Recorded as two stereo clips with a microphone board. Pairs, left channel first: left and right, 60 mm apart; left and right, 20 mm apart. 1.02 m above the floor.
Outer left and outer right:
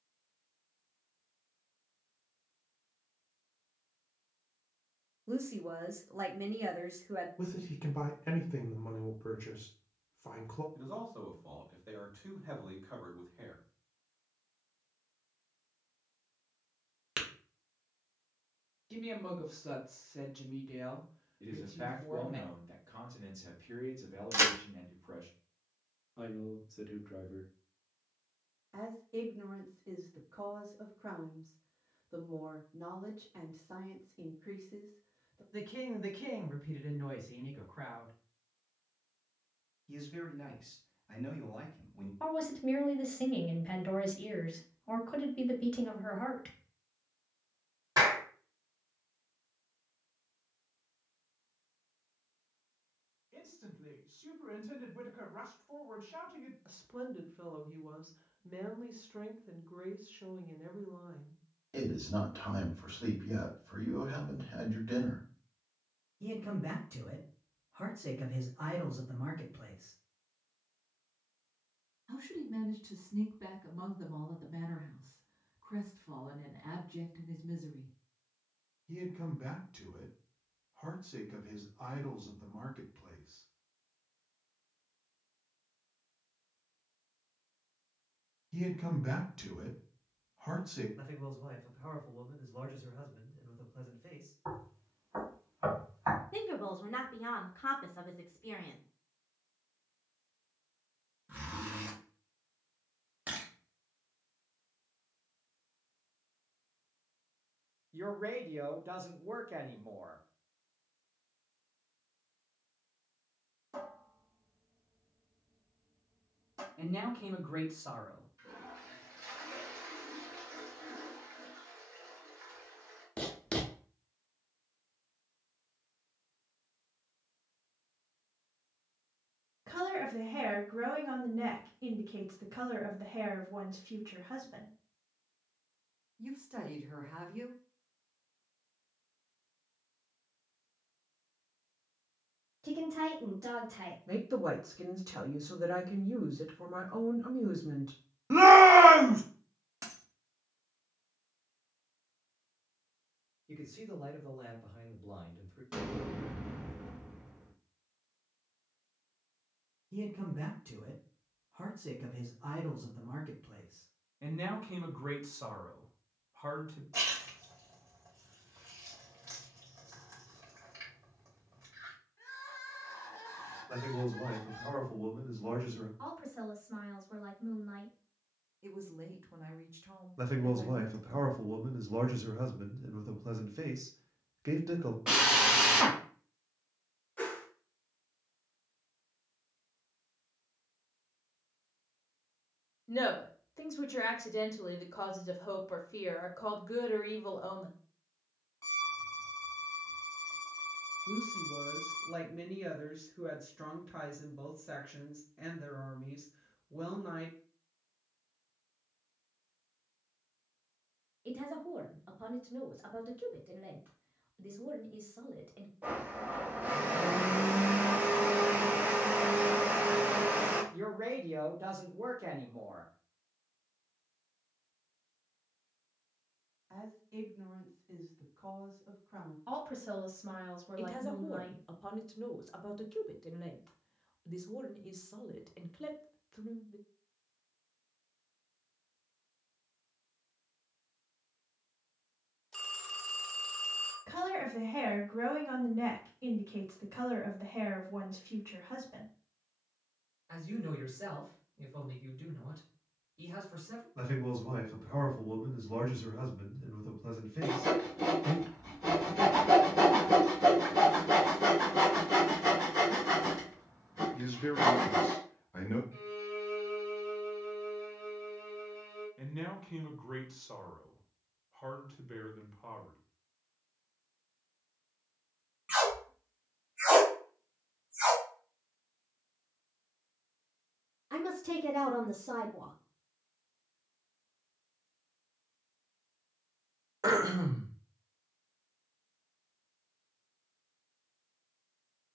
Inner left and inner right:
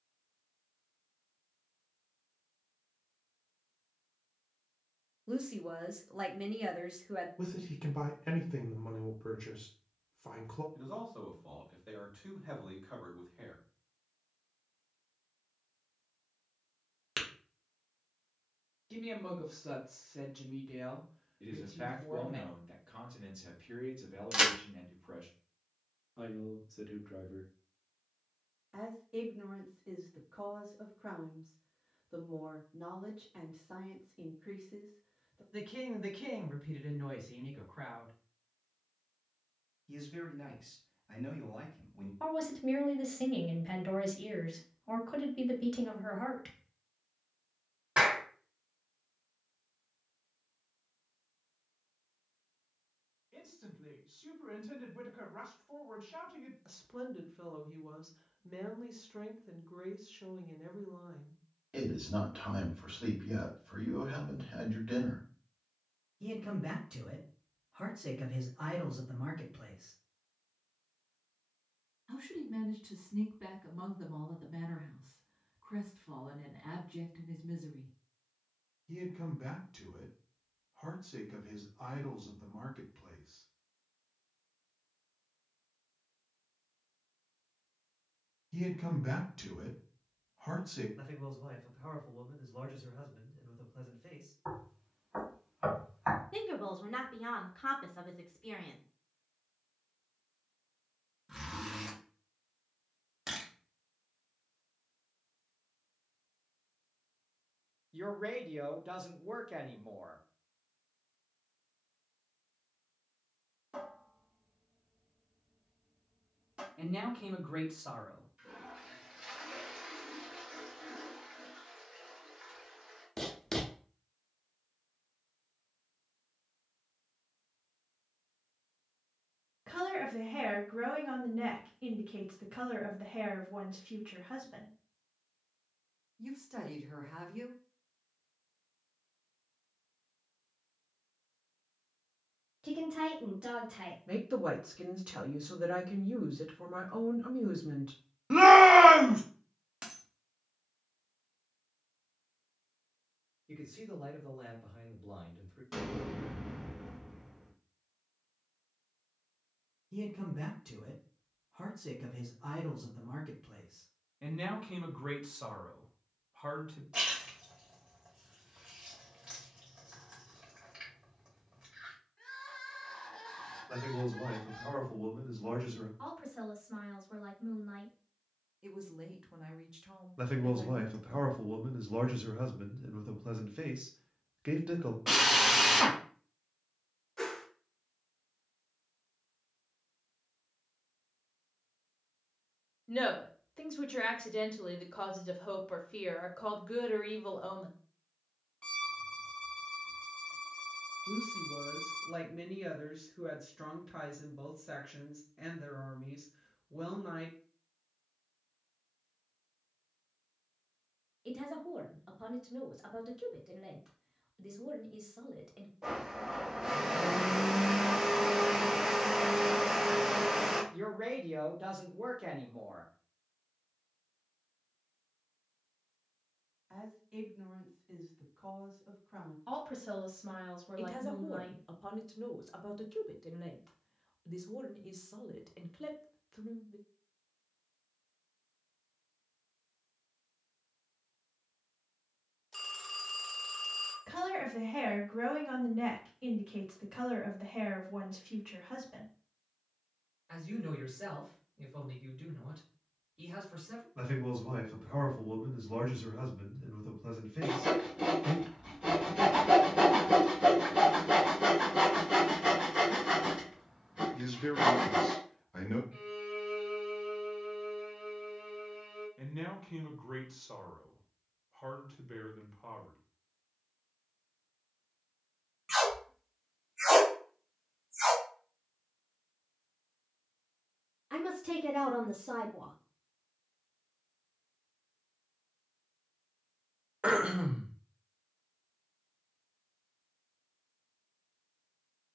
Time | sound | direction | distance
5.3 | a woman speaking | 45° right (ahead or behind) | 0.5 m
7.4 | a man speaking | 25° left (ahead or behind) | 0.5 m
10.7 | a man speaking | 45° right (ahead or behind) | 1.3 m
17.2 | tapping | 10° right (ahead or behind) | 0.6 m
18.9 | a woman speaking | 5° right (ahead or behind) | 0.7 m
21.4 | a man speaking | 60° right (ahead or behind) | 1.3 m
24.3 | a crack | 45° right (ahead or behind) | 0.5 m
26.2 | a man speaking | 5° right (ahead or behind) | 1.1 m
28.7 | a woman speaking | 55° right (ahead or behind) | 0.9 m
35.5 | a woman speaking | 75° right (ahead or behind) | 1.7 m
39.9 | a man speaking | 5° left (ahead or behind) | 1.0 m
42.2 | a woman speaking | 15° left (ahead or behind) | 0.7 m
48.0 | a clap | 85° right | 1.7 m
53.3 | a woman speaking | 35° right (ahead or behind) | 1.3 m
56.6 | a woman speaking | 25° right (ahead or behind) | 0.6 m
61.7 | a man speaking | 60° right (ahead or behind) | 1.6 m
66.2 | a man speaking | 45° right (ahead or behind) | 1.1 m
72.1 | a woman speaking | 70° right (ahead or behind) | 2.0 m
78.9 | a man speaking | 20° right (ahead or behind) | 0.9 m
88.5 | a man speaking | 10° right (ahead or behind) | 0.9 m
91.0 | a man speaking | 40° right (ahead or behind) | 1.3 m
94.5 | knocking | 85° right | 1.8 m
96.3 | a woman speaking | 35° left (ahead or behind) | 0.6 m
101.3 | a zipper | 30° right (ahead or behind) | 0.9 m
103.3 | a camera shutter | 25° right (ahead or behind) | 0.6 m
107.9 | a man speaking | 40° right (ahead or behind) | 0.5 m
113.7 | a cupboard door | 70° right (ahead or behind) | 1.0 m
116.8 | a man speaking | 65° right (ahead or behind) | 1.2 m
118.4 | a toilet flushing | 65° right (ahead or behind) | 1.6 m
123.2 | writing | 20° left (ahead or behind) | 0.5 m
129.7 | a woman speaking | 70° right (ahead or behind) | 0.7 m
136.2 | a woman speaking | 20° right (ahead or behind) | 0.7 m
142.6 | a woman speaking | 55° right (ahead or behind) | 0.7 m
144.1 | a woman speaking | 75° right (ahead or behind) | 0.9 m
148.3 | a shout | 50° right (ahead or behind) | 0.6 m
149.8 | a dropped coin | 55° right (ahead or behind) | 0.7 m
153.5 | a man speaking | 75° right (ahead or behind) | 1.5 m
155.7 | an explosion | 15° right (ahead or behind) | 0.9 m
159.9 | a man speaking | 35° right (ahead or behind) | 0.6 m
164.2 | a man speaking | 50° right (ahead or behind) | 0.8 m
166.9 | a splash | 50° right (ahead or behind) | 1.3 m
172.2 | crying | 40° left (ahead or behind) | 0.9 m
173.7 | a man speaking | 45° right (ahead or behind) | 1.5 m
176.0 | a woman speaking | 75° right (ahead or behind) | 1.7 m
178.6 | a woman speaking | 40° right (ahead or behind) | 0.7 m
180.2 | a man speaking | 65° right (ahead or behind) | 0.5 m
185.1 | a drill | 15° right (ahead or behind) | 1.0 m
187.2 | a whoosh | 25° left (ahead or behind) | 0.5 m
192.9 | a woman speaking | 55° left (ahead or behind) | 0.5 m
198.6 | a violin | 55° left (ahead or behind) | 0.6 m
201.1 | a woman speaking | 25° right (ahead or behind) | 0.8 m
211.2 | a woman speaking | 30° right (ahead or behind) | 0.8 m
215.8 | a blender | 25° right (ahead or behind) | 0.5 m
220.7 | a man speaking | 45° right (ahead or behind) | 0.7 m
226.7 | a woman speaking | 50° right (ahead or behind) | 1.3 m
229.5 | a woman speaking | 30° right (ahead or behind) | 1.1 m
230.8 | a woman speaking | 5° left (ahead or behind) | 0.6 m
242.5 | a phone ringing | 5° left (ahead or behind) | 0.6 m
244.1 | a woman speaking | 60° right (ahead or behind) | 1.5 m
250.3 | a man speaking | 80° right | 1.6 m
253.9 | a man speaking | 85° right | 1.8 m
257.4 | sawing | 75° right (ahead or behind) | 1.8 m
264.1 | a man speaking | 25° left (ahead or behind) | 0.6 m
265.9 | a violin | 60° right (ahead or behind) | 1.5 m
269.2 | a man speaking | centre (ahead or behind) | 0.8 m
275.7 | tape being pulled | 20° right (ahead or behind) | 0.9 m
281.1 | a woman speaking | 80° right | 1.0 m
287.0 | throat clearing | 75° right (ahead or behind) | 0.5 m